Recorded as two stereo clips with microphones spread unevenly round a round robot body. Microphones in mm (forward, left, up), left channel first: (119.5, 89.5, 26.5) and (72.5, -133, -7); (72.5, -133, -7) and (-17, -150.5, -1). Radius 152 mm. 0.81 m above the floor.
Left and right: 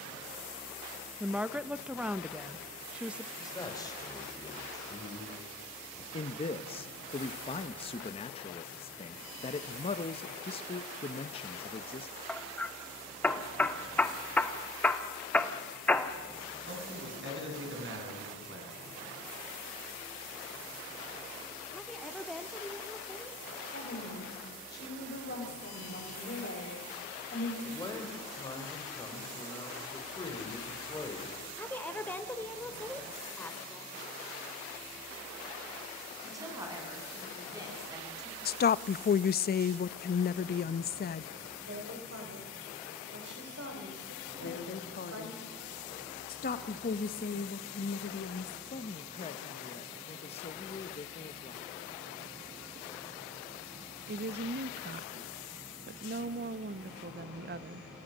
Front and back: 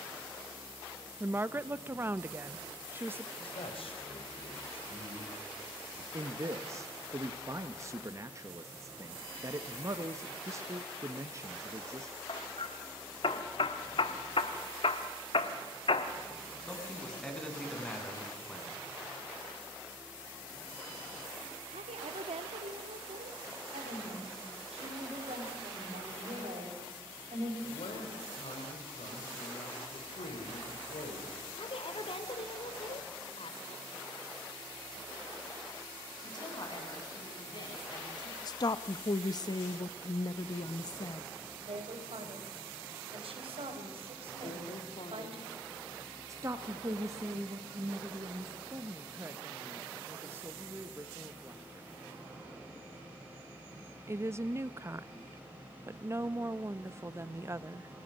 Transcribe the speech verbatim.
When Margaret looked around again, she was such in this, the refined supernaturalists think that it muddles disparate dimensions of existence. Something was evidently the matter with the planet. Have you ever been to the universe? She really lost them along the way. And then you learn to come and come to around the tree with the clothes. Have you ever been to the universe? Until, however, she was convinced that stop before you say what can never be unsaid. Stop before you say what can never be unsaid. It is a new kind, but no more wonderful than the other.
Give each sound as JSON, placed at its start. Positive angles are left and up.
{"t": 1.2, "sound": "a woman speaking", "azimuth_deg": -150, "distance_m": 0.6}
{"t": 3.4, "sound": "a man speaking", "azimuth_deg": 5, "distance_m": 5.0}
{"t": 6.1, "sound": "a man speaking", "azimuth_deg": 145, "distance_m": 0.8}
{"t": 12.3, "sound": "hammering", "azimuth_deg": -10, "distance_m": 1.8}
{"t": 16.7, "sound": "a man speaking", "azimuth_deg": -70, "distance_m": 6.5}
{"t": 21.7, "sound": "a woman speaking", "azimuth_deg": 170, "distance_m": 1.3}
{"t": 23.7, "sound": "a woman speaking", "azimuth_deg": 140, "distance_m": 4.0}
{"t": 27.6, "sound": "a man speaking", "azimuth_deg": 5, "distance_m": 4.0}
{"t": 31.6, "sound": "a woman speaking", "azimuth_deg": -5, "distance_m": 3.5}
{"t": 36.2, "sound": "a woman speaking", "azimuth_deg": -25, "distance_m": 7.5}
{"t": 38.5, "sound": "a woman speaking", "azimuth_deg": 35, "distance_m": 0.6}
{"t": 41.6, "sound": "a woman speaking", "azimuth_deg": -155, "distance_m": 4.5}
{"t": 44.4, "sound": "a woman speaking", "azimuth_deg": 35, "distance_m": 1.9}
{"t": 46.3, "sound": "a woman speaking", "azimuth_deg": 130, "distance_m": 0.9}
{"t": 48.7, "sound": "a woman speaking", "azimuth_deg": 135, "distance_m": 0.7}
{"t": 54.1, "sound": "a woman speaking", "azimuth_deg": -110, "distance_m": 0.7}